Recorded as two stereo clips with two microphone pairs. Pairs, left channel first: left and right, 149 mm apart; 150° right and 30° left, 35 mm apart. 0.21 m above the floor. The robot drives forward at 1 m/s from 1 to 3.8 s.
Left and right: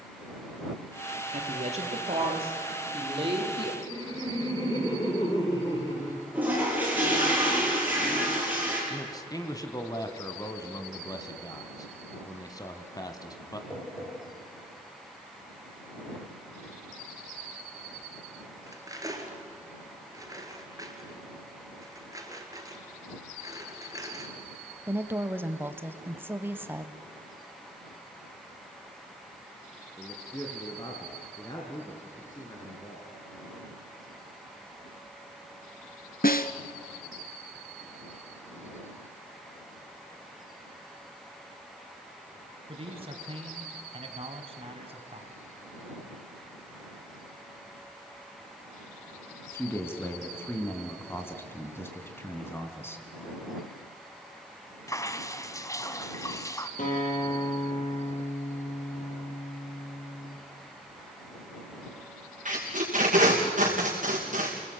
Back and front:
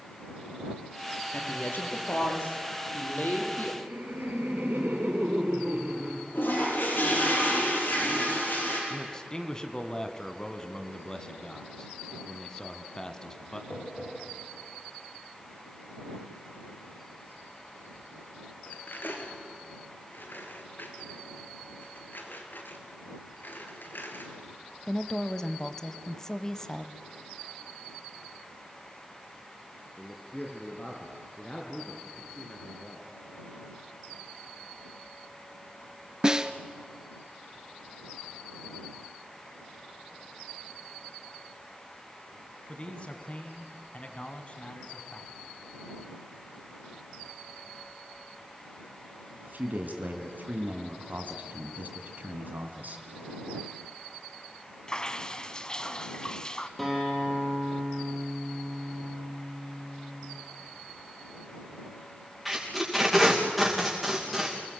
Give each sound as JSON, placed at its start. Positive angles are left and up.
{"t": 1.3, "sound": "a woman speaking", "azimuth_deg": -125, "distance_m": 4.5}
{"t": 3.8, "sound": "laughter", "azimuth_deg": 35, "distance_m": 6.0}
{"t": 6.3, "sound": "a toilet flushing", "azimuth_deg": -165, "distance_m": 7.0}
{"t": 8.9, "sound": "a man speaking", "azimuth_deg": 150, "distance_m": 1.7}
{"t": 13.7, "sound": "tapping", "azimuth_deg": 160, "distance_m": 10.0}
{"t": 18.7, "sound": "cutlery clinking", "azimuth_deg": -155, "distance_m": 2.5}
{"t": 24.9, "sound": "a woman speaking", "azimuth_deg": -130, "distance_m": 1.0}
{"t": 30.0, "sound": "a man speaking", "azimuth_deg": 150, "distance_m": 3.0}
{"t": 36.2, "sound": "a snare drum", "azimuth_deg": 95, "distance_m": 1.0}
{"t": 42.7, "sound": "a man speaking", "azimuth_deg": -120, "distance_m": 2.0}
{"t": 49.5, "sound": "a man speaking", "azimuth_deg": 20, "distance_m": 2.5}
{"t": 54.9, "sound": "dripping", "azimuth_deg": 155, "distance_m": 0.9}
{"t": 56.8, "sound": "a guitar", "azimuth_deg": 125, "distance_m": 6.0}
{"t": 62.5, "sound": "tape being pulled", "azimuth_deg": -55, "distance_m": 4.5}